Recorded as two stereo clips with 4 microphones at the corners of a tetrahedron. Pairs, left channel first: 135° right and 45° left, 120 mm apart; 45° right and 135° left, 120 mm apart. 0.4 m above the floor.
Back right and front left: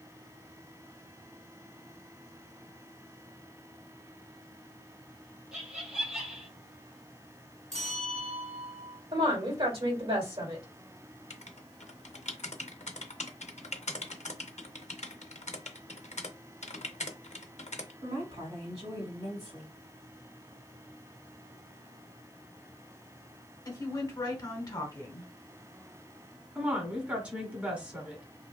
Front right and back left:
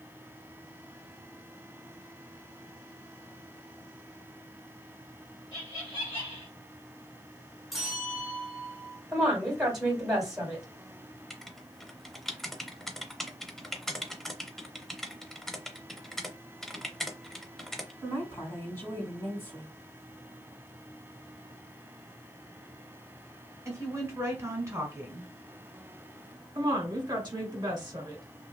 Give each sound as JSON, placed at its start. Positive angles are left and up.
{"t": 5.5, "sound": "laughter", "azimuth_deg": -35, "distance_m": 1.1}
{"t": 7.7, "sound": "a bell", "azimuth_deg": 50, "distance_m": 1.5}
{"t": 9.1, "sound": "a woman speaking", "azimuth_deg": 50, "distance_m": 1.8}
{"t": 11.3, "sound": "writing", "azimuth_deg": -130, "distance_m": 0.5}
{"t": 18.0, "sound": "a woman speaking", "azimuth_deg": 20, "distance_m": 1.8}
{"t": 23.6, "sound": "a woman speaking", "azimuth_deg": -175, "distance_m": 1.2}
{"t": 26.6, "sound": "a woman speaking", "azimuth_deg": 115, "distance_m": 1.1}